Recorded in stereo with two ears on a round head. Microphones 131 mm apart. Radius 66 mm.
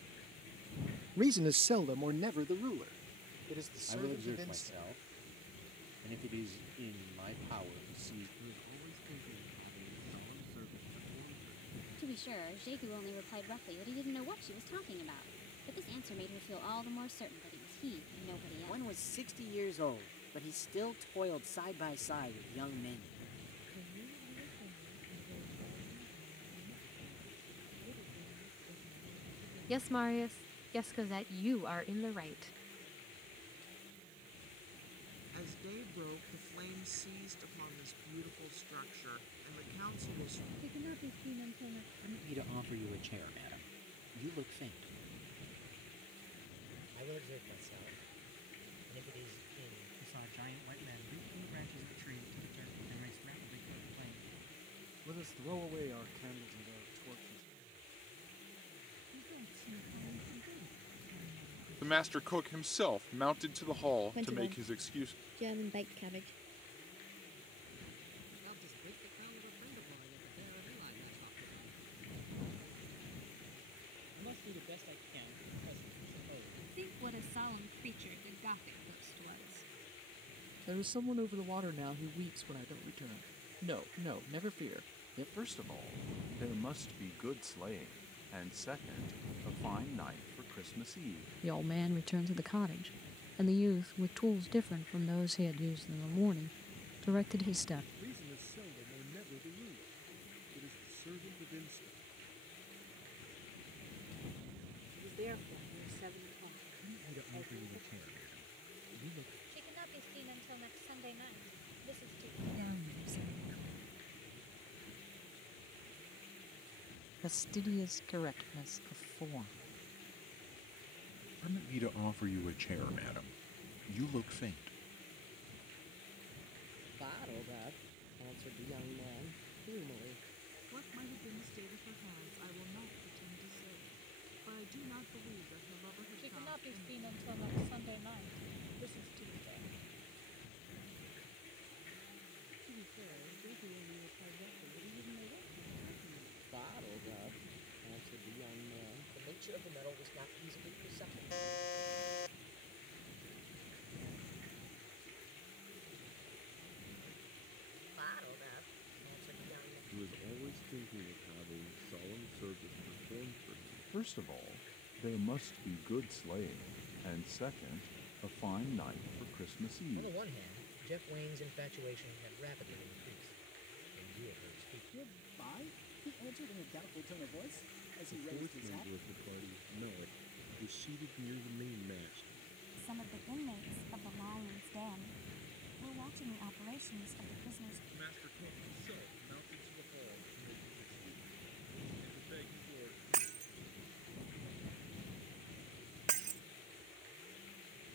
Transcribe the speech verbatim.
Reason is seldom or never the ruler. It is the servant I will exert myself, and if it is in my power to seize... To be sure, Jegu only replied roughly that he didn't know what she was talking about. But this answer made her feel all the more certain that it was he and nobody else. One was sixty years old, but he still toiled side by side with young men. Yes, Marius. Yes, Cosette, you are in the right. As day broke, the flames seized upon this beautiful structure, and the council was... Permit me to offer you a chair, madam. You look faint. I will exert myself, and if it is in... We saw a giant white man leap from the branches of a tree to the dirt and race rapidly through the plain. Let us throw away our candles and our torches. The master cook himself mounted to the hall to make his excuse. German baked cabbage. I must do the best I can for the present. Think what a solemn creature the Gothic host was. There is someone over the water now who weeps when I don't return. No, no, never fear. Yet first of all, there must be good sleighing. And second, a fine night for Christmas Eve. The old man returned to the cottage, and the youth, with tools different from those he had used in the morning, directed his step. Reason is seldom or never the ruler. It is the servant of instinct. It was therefore near seven o'clock. I need to offer you a chair, madam. You look... She cannot be seen until next Sunday night. This is too... Down near seven o'clock. Fastidious correctness of form. Permit me to offer you a chair, madam. You look faint. Bottle that, answered the young man, gloomily. What might have been the state of her hands, I will not pretend to say. But I do not believe that her lover had... She cannot be seen until next Sunday night. This is Tuesday. To be fair, Jegu only replied roughly that he didn't know what she was talking about. Bottled up, answered the young man. The nature of the metal was not easily perceptible. Bottled up, answered the young man. He was always thinking of having solemn service performed for him. First of all, there must be good sleighing, and second, a fine night for Christmas Eve. On the one hand, Jeff Wayne's infatuation had rapidly increased. In view of her speech. Goodbye? He answered in a doubtful tone of voice as he raised his hat. The fourth member of the party, Melick, was seated near the main mast. Some of the inmates of the Lion's Den were watching the operations of the prisoners. Master Cook himself mounted to the hall to make his excuse, and to beg for...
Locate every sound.
1.2 s a man speaking: 20° right (ahead or behind); by 4.8 s 25° right (ahead or behind)
3.9 s a man speaking: 40° right (ahead or behind)
8.4 s a man speaking: 85° right
12.0 s a woman speaking: 35° left (ahead or behind)
18.7 s a man speaking: 50° left (ahead or behind)
23.7 s a woman speaking: 55° right (ahead or behind)
29.7 s a woman speaking: centre (ahead or behind)
35.3 s a woman speaking: 85° right
40.6 s a woman speaking: 60° right (ahead or behind)
42.0 s a man speaking: 50° right (ahead or behind)
47.0 s a man speaking: 55° right (ahead or behind)
50.0 s a man speaking: 75° right (ahead or behind)
55.0 s a man speaking: 25° right (ahead or behind)
59.1 s a woman speaking: 75° right (ahead or behind)
61.8 s a man speaking: centre (ahead or behind)
64.2 s a woman speaking: 45° right (ahead or behind)
68.4 s a man speaking: 45° right (ahead or behind)
74.2 s a man speaking: 75° right (ahead or behind)
76.8 s a woman speaking: 50° right (ahead or behind)
80.7 s a woman speaking: 35° right (ahead or behind)
85.3 s a man speaking: centre (ahead or behind)
91.4 s a woman speaking: centre (ahead or behind)
98.0 s a man speaking: 15° right (ahead or behind)
105.0 s a woman speaking: 55° right (ahead or behind)
106.8 s a man speaking: 85° right
109.5 s a woman speaking: 55° right (ahead or behind)
112.5 s a woman speaking: 70° right (ahead or behind)
117.2 s a woman speaking: 25° left (ahead or behind)
121.4 s a man speaking: 55° left (ahead or behind)
127.0 s a woman speaking: 30° right (ahead or behind)
130.7 s a woman speaking: 30° right (ahead or behind)
136.2 s a woman speaking: 35° right (ahead or behind)
142.7 s a woman speaking: 65° right (ahead or behind)
146.5 s a woman speaking: 30° right (ahead or behind)
149.2 s a man speaking: 30° right (ahead or behind)
151.3 s a buzzer: 70° left (ahead or behind)
158.0 s a woman speaking: 80° right
159.9 s a man speaking: 25° right (ahead or behind)
163.9 s a man speaking: 40° left (ahead or behind)
169.9 s a man speaking: 70° right (ahead or behind)
174.9 s a man speaking: 30° left (ahead or behind)
178.1 s a man speaking: 50° right (ahead or behind)
182.8 s a woman speaking: 20° right (ahead or behind)
187.9 s a man speaking: 85° right
193.1 s breaking glass: 55° right (ahead or behind)